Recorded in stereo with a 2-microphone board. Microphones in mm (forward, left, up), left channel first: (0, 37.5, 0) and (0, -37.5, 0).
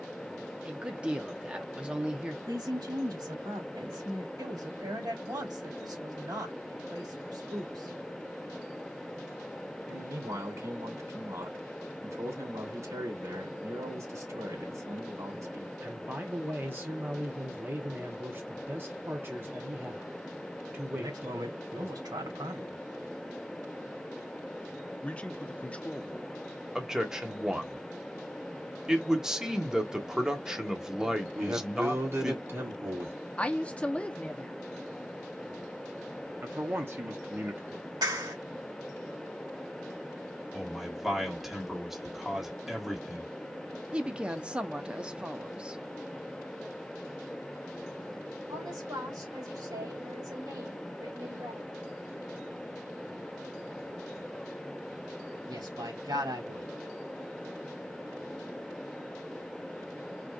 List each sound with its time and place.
0.7 s a man speaking: 15° right (ahead or behind), 0.6 m
2.5 s a woman speaking: 75° right (ahead or behind), 3 m
4.4 s a woman speaking: 70° right (ahead or behind), 2.5 m
9.9 s a man speaking: 45° right (ahead or behind), 2 m
15.8 s a man speaking: 30° right (ahead or behind), 0.8 m
20.9 s a man speaking: 70° right (ahead or behind), 2.5 m
25.0 s a man speaking: 20° left (ahead or behind), 0.7 m
26.8 s a man speaking: 10° right (ahead or behind), 0.9 m
31.4 s a man speaking: 35° right (ahead or behind), 1.7 m
33.4 s a woman speaking: 15° left (ahead or behind), 0.7 m
36.4 s a man speaking: 30° right (ahead or behind), 0.7 m
38.0 s a clap: 70° right (ahead or behind), 2 m
40.5 s a man speaking: 5° right (ahead or behind), 1.6 m
43.9 s a woman speaking: 15° right (ahead or behind), 0.6 m
48.5 s a woman speaking: 70° right (ahead or behind), 3.5 m
55.5 s a man speaking: 75° right (ahead or behind), 3.5 m